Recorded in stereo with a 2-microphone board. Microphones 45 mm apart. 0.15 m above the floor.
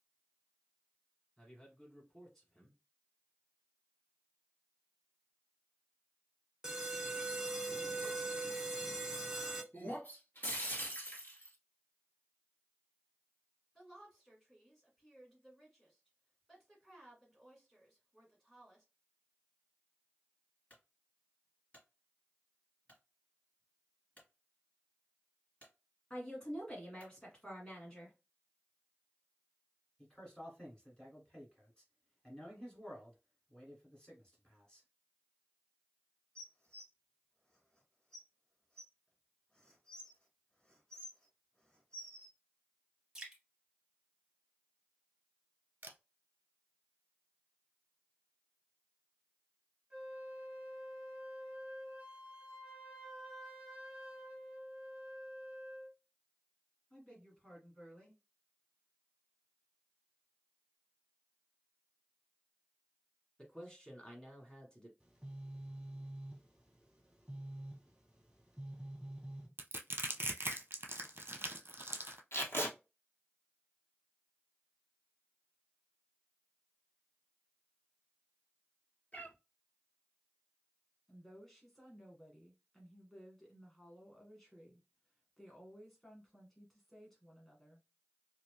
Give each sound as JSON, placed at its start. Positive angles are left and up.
{"t": 1.4, "sound": "a man speaking", "side_deg": 5, "distance_m": 1.3}
{"t": 6.6, "sound": "an alarm", "side_deg": -15, "distance_m": 0.7}
{"t": 9.7, "sound": "breaking glass", "side_deg": 45, "distance_m": 1.4}
{"t": 13.8, "sound": "a woman speaking", "side_deg": 10, "distance_m": 1.8}
{"t": 20.7, "sound": "a clunk", "side_deg": 30, "distance_m": 2.5}
{"t": 26.1, "sound": "a woman speaking", "side_deg": 15, "distance_m": 1.6}
{"t": 30.0, "sound": "a man speaking", "side_deg": 20, "distance_m": 2.0}
{"t": 36.4, "sound": "dishes clattering", "side_deg": 15, "distance_m": 1.2}
{"t": 43.1, "sound": "dripping", "side_deg": -10, "distance_m": 1.3}
{"t": 45.8, "sound": "a camera shutter", "side_deg": -40, "distance_m": 0.7}
{"t": 49.9, "sound": "a flute", "side_deg": -10, "distance_m": 1.4}
{"t": 56.9, "sound": "a man speaking", "side_deg": 20, "distance_m": 1.6}
{"t": 63.4, "sound": "a man speaking", "side_deg": 20, "distance_m": 1.1}
{"t": 65.0, "sound": "a phone buzzing", "side_deg": -15, "distance_m": 1.2}
{"t": 69.6, "sound": "crushing", "side_deg": -55, "distance_m": 0.6}
{"t": 72.3, "sound": "tape being pulled", "side_deg": 60, "distance_m": 1.1}
{"t": 79.1, "sound": "a cat meowing", "side_deg": 35, "distance_m": 1.4}
{"t": 81.1, "sound": "a woman speaking", "side_deg": 5, "distance_m": 1.1}